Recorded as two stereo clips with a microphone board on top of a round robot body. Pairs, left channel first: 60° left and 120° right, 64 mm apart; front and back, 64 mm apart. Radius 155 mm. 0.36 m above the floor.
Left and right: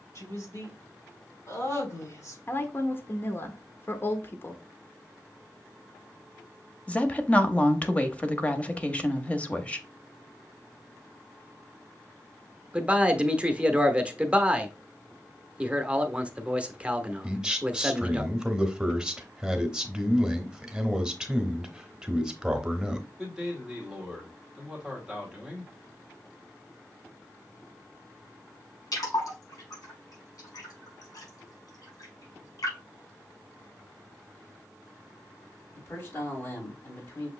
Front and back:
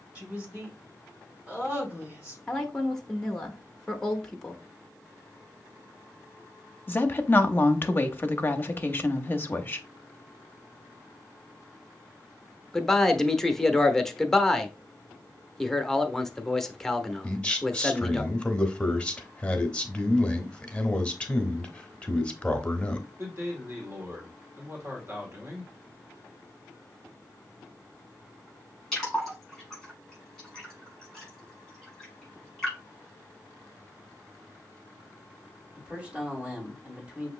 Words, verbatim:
She was the ugliest. I like one with vanilla for old people. Zeb had not long to wait for the gratification of his wish. Goodbye, Dmitri Fyodorovich, goodbye. He heard all at once the voice of Kalganov. Each string done. From the first had its due length and was tuned to its proper note. Good day to thee, Lord, and what art thou doing? Perched on a limb, and between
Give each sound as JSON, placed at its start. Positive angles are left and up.
{"t": 0.1, "sound": "a woman speaking", "azimuth_deg": 105, "distance_m": 4.0}
{"t": 2.5, "sound": "a woman speaking", "azimuth_deg": 70, "distance_m": 1.0}
{"t": 6.9, "sound": "a woman speaking", "azimuth_deg": 10, "distance_m": 0.9}
{"t": 12.7, "sound": "a man speaking", "azimuth_deg": -75, "distance_m": 0.9}
{"t": 17.2, "sound": "a man speaking", "azimuth_deg": -55, "distance_m": 1.1}
{"t": 23.2, "sound": "a man speaking", "azimuth_deg": 165, "distance_m": 1.9}
{"t": 28.9, "sound": "a splash", "azimuth_deg": 85, "distance_m": 4.0}
{"t": 35.8, "sound": "a man speaking", "azimuth_deg": 110, "distance_m": 3.0}